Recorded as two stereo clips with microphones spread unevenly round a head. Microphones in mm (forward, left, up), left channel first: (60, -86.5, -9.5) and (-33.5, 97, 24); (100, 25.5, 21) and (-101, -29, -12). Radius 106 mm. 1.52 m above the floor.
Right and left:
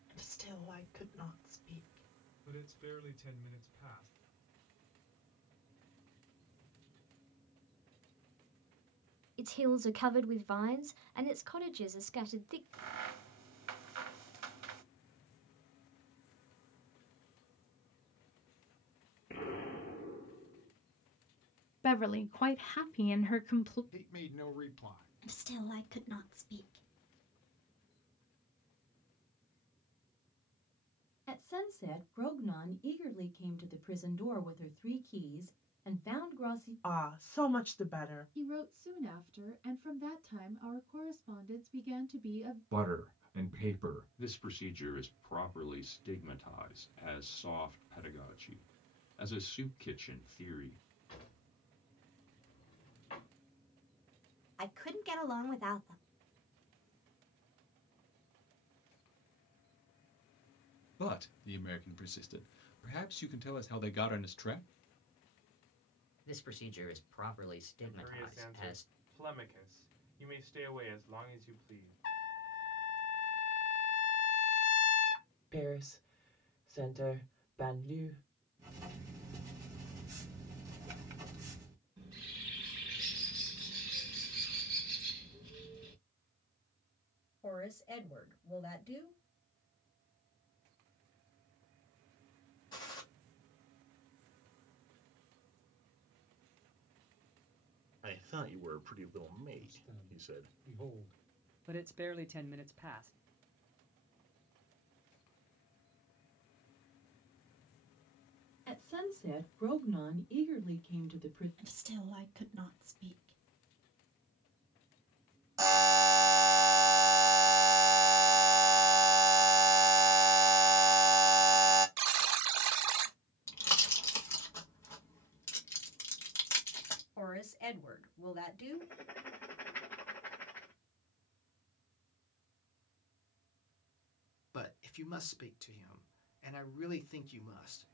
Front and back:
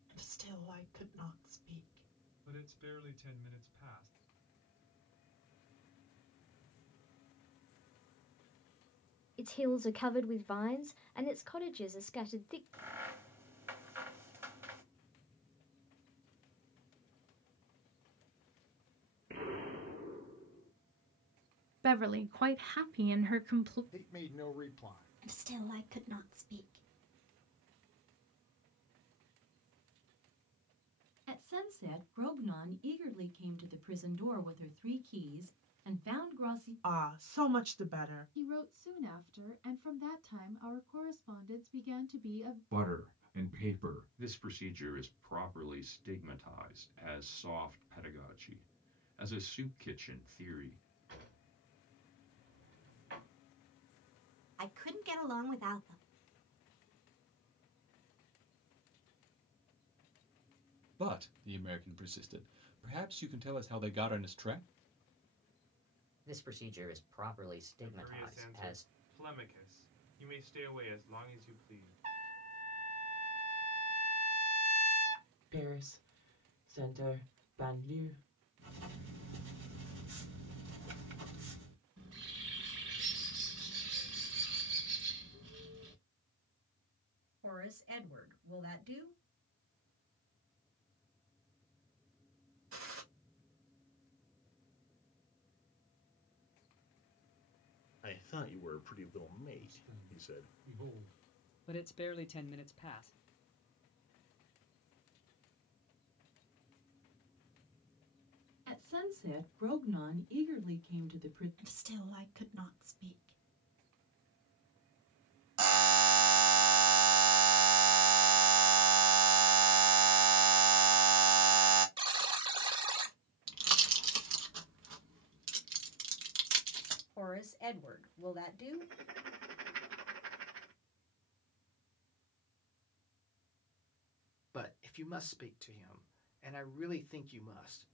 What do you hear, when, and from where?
0.1 s a woman speaking: 160° right, 2.5 m
2.5 s a man speaking: 150° right, 2.5 m
9.4 s a woman speaking: 100° left, 0.6 m
12.7 s a crack: 120° left, 0.8 m
19.3 s an explosion: 120° right, 1.3 m
21.8 s a woman speaking: 120° right, 0.5 m
23.9 s a man speaking: 60° right, 0.8 m
25.2 s a woman speaking: 110° right, 1.0 m
31.3 s a woman speaking: 140° right, 1.3 m
36.8 s a woman speaking: 150° right, 1.1 m
38.4 s a woman speaking: 175° right, 2.5 m
42.7 s a man speaking: 160° left, 1.2 m
44.2 s a man speaking: 130° right, 1.8 m
51.1 s a drawer: 130° right, 2 m
54.6 s a woman speaking: 155° right, 1.2 m
61.0 s a man speaking: 100° right, 0.7 m
66.3 s a man speaking: 90° right, 0.9 m
67.8 s a man speaking: 165° right, 1.8 m
72.0 s a trumpet: 105° right, 0.7 m
75.5 s a woman speaking: 155° right, 2.5 m
78.6 s writing: straight behind, 2 m
82.0 s a bird: 175° right, 2.5 m
87.4 s a woman speaking: 140° right, 3 m
92.7 s a gunshot: 140° right, 1.7 m
98.0 s a man speaking: 65° left, 0.7 m
99.6 s a man speaking: 150° right, 2.5 m
101.7 s a man speaking: 50° left, 0.5 m
108.7 s a woman speaking: 150° right, 2 m
111.6 s a woman speaking: straight behind, 1.5 m
115.6 s a buzzer: 170° right, 0.7 m
122.0 s a buzzer: 125° left, 0.6 m
123.5 s a pop: 145° right, 0.9 m
127.2 s a woman speaking: 55° right, 1.1 m
128.7 s writing: 150° right, 0.8 m
134.5 s a man speaking: 65° right, 0.9 m